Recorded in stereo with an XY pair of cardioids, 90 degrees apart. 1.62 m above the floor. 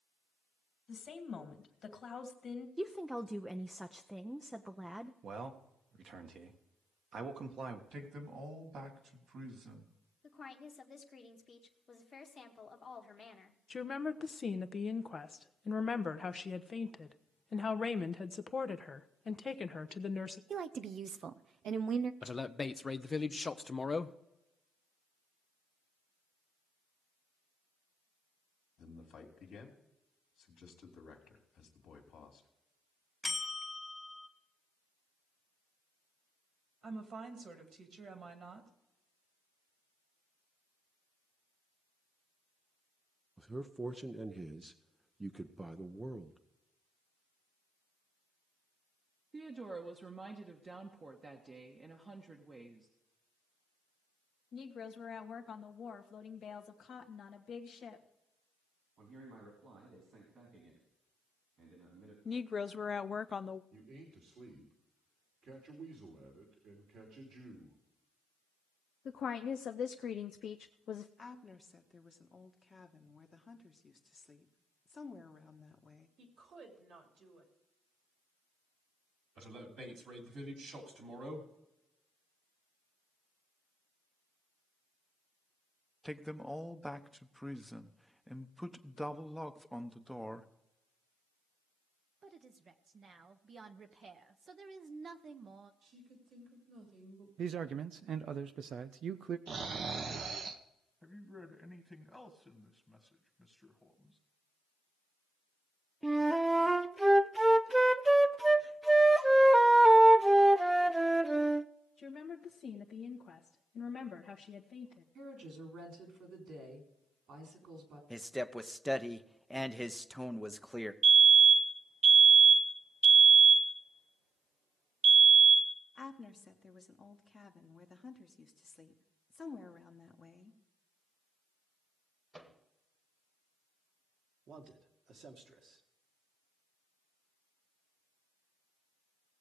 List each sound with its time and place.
0.9 s a woman speaking: 55° left, 2.5 m
2.8 s a woman speaking: 10° right, 0.8 m
5.2 s a man speaking: 60° right, 1.6 m
7.9 s a man speaking: 65° right, 3.5 m
10.2 s a woman speaking: 45° left, 1.7 m
13.7 s a woman speaking: 40° left, 0.9 m
20.5 s a woman speaking: 55° right, 0.7 m
22.2 s a man speaking: 35° left, 0.8 m
28.8 s a man speaking: 65° left, 2.5 m
33.2 s a bell: 20° left, 1.1 m
36.8 s a woman speaking: 55° right, 2.5 m
43.4 s a man speaking: 20° right, 0.9 m
49.3 s a woman speaking: 40° right, 1.3 m
54.5 s a woman speaking: 60° left, 1.6 m
59.0 s a man speaking: 65° right, 3.5 m
62.2 s a woman speaking: 40° left, 0.6 m
63.7 s a man speaking: 65° right, 2.5 m
69.0 s a woman speaking: 60° left, 0.6 m
71.2 s a woman speaking: 35° left, 1.5 m
76.2 s a woman speaking: 65° right, 3 m
79.4 s a man speaking: 65° right, 3 m
86.0 s a man speaking: straight ahead, 1.1 m
92.2 s a woman speaking: 50° right, 1.1 m
95.8 s a woman speaking: 65° right, 3 m
97.4 s a man speaking: 65° right, 0.5 m
99.5 s snoring: 60° right, 1.2 m
101.0 s a man speaking: 10° left, 1.6 m
106.0 s a flute: 15° right, 0.5 m
112.0 s a woman speaking: 65° left, 1.6 m
115.2 s a woman speaking: 70° right, 4 m
118.1 s a man speaking: straight ahead, 0.9 m
121.0 s a fire alarm: 65° right, 3 m
126.0 s a woman speaking: 40° left, 1.4 m
132.3 s a microwave: 25° right, 1.6 m
134.5 s a man speaking: 60° right, 2 m